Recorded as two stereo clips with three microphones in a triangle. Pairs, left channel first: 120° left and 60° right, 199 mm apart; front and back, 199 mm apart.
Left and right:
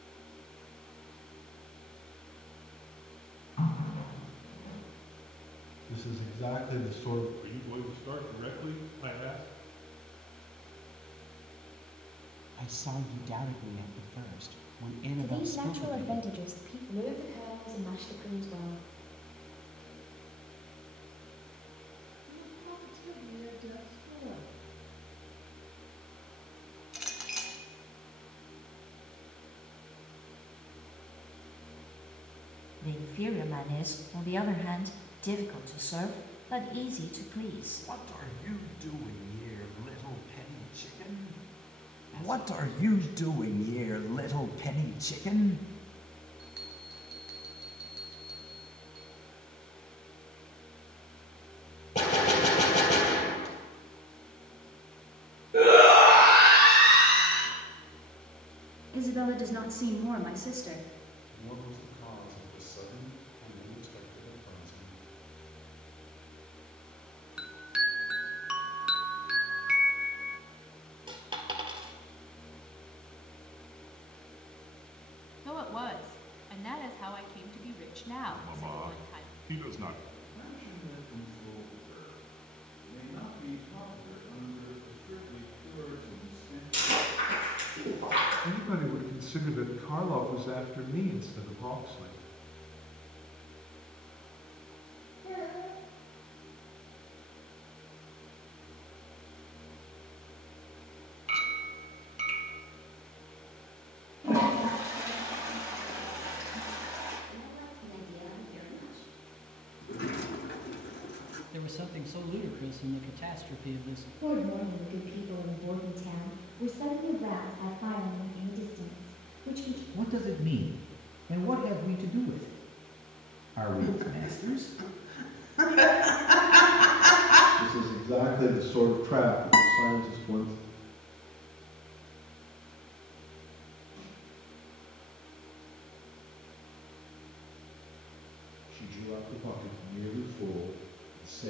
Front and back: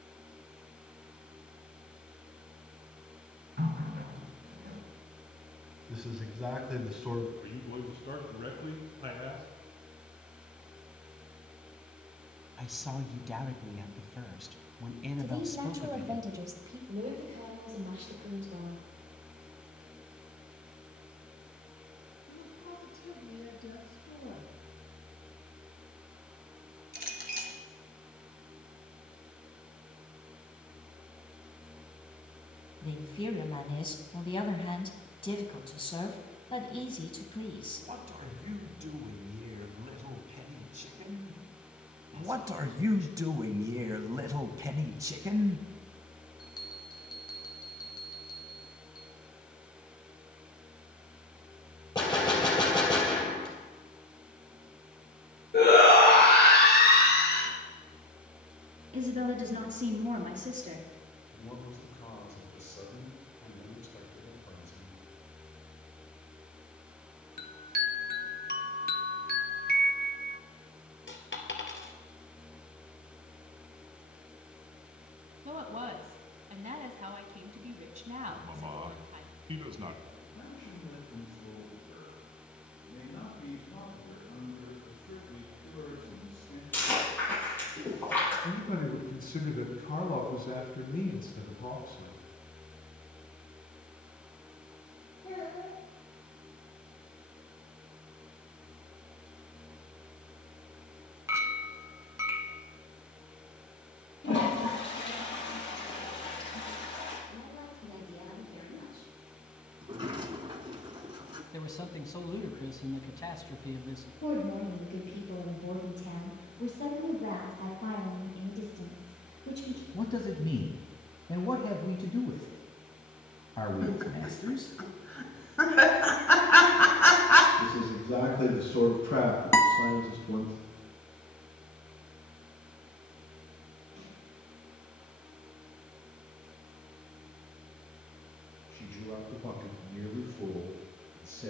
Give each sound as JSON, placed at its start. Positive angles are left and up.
{"t": 3.6, "sound": "a running tap", "azimuth_deg": 165, "distance_m": 1.5}
{"t": 5.9, "sound": "a man speaking", "azimuth_deg": 95, "distance_m": 1.9}
{"t": 7.4, "sound": "a man speaking", "azimuth_deg": -5, "distance_m": 3.0}
{"t": 12.6, "sound": "a woman speaking", "azimuth_deg": -90, "distance_m": 1.2}
{"t": 15.2, "sound": "a woman speaking", "azimuth_deg": -130, "distance_m": 1.5}
{"t": 16.9, "sound": "a woman speaking", "azimuth_deg": -130, "distance_m": 6.5}
{"t": 22.3, "sound": "a woman speaking", "azimuth_deg": -30, "distance_m": 3.0}
{"t": 26.9, "sound": "a clink", "azimuth_deg": -145, "distance_m": 1.6}
{"t": 32.8, "sound": "a woman speaking", "azimuth_deg": 45, "distance_m": 1.6}
{"t": 37.8, "sound": "a man speaking", "azimuth_deg": -165, "distance_m": 2.0}
{"t": 42.1, "sound": "a man speaking", "azimuth_deg": 150, "distance_m": 1.0}
{"t": 46.4, "sound": "a bell", "azimuth_deg": -65, "distance_m": 2.5}
{"t": 52.0, "sound": "a gunshot", "azimuth_deg": 70, "distance_m": 3.0}
{"t": 55.5, "sound": "a shout", "azimuth_deg": -30, "distance_m": 3.5}
{"t": 58.9, "sound": "a woman speaking", "azimuth_deg": -135, "distance_m": 3.0}
{"t": 61.3, "sound": "a man speaking", "azimuth_deg": 55, "distance_m": 5.0}
{"t": 67.4, "sound": "a chime", "azimuth_deg": -145, "distance_m": 0.9}
{"t": 71.1, "sound": "a dropped coin", "azimuth_deg": 5, "distance_m": 1.4}
{"t": 75.5, "sound": "a woman speaking", "azimuth_deg": -155, "distance_m": 1.7}
{"t": 78.3, "sound": "a man speaking", "azimuth_deg": -125, "distance_m": 1.5}
{"t": 80.2, "sound": "a man speaking", "azimuth_deg": 35, "distance_m": 6.5}
{"t": 86.7, "sound": "chewing", "azimuth_deg": -80, "distance_m": 6.0}
{"t": 88.4, "sound": "a man speaking", "azimuth_deg": 25, "distance_m": 2.5}
{"t": 95.2, "sound": "a child speaking", "azimuth_deg": 65, "distance_m": 5.0}
{"t": 101.3, "sound": "a clink", "azimuth_deg": -105, "distance_m": 1.1}
{"t": 104.2, "sound": "a toilet flushing", "azimuth_deg": 15, "distance_m": 3.5}
{"t": 107.3, "sound": "a woman speaking", "azimuth_deg": -65, "distance_m": 5.0}
{"t": 109.8, "sound": "a sliding door", "azimuth_deg": 120, "distance_m": 1.1}
{"t": 111.5, "sound": "a man speaking", "azimuth_deg": -65, "distance_m": 1.4}
{"t": 114.2, "sound": "a woman speaking", "azimuth_deg": -25, "distance_m": 5.0}
{"t": 119.9, "sound": "a man speaking", "azimuth_deg": -55, "distance_m": 1.3}
{"t": 123.8, "sound": "laughter", "azimuth_deg": 80, "distance_m": 2.5}
{"t": 127.6, "sound": "a man speaking", "azimuth_deg": 10, "distance_m": 6.5}
{"t": 129.5, "sound": "a guitar", "azimuth_deg": 70, "distance_m": 1.5}
{"t": 134.0, "sound": "a snare drum", "azimuth_deg": -125, "distance_m": 6.5}
{"t": 138.7, "sound": "a man speaking", "azimuth_deg": -75, "distance_m": 5.0}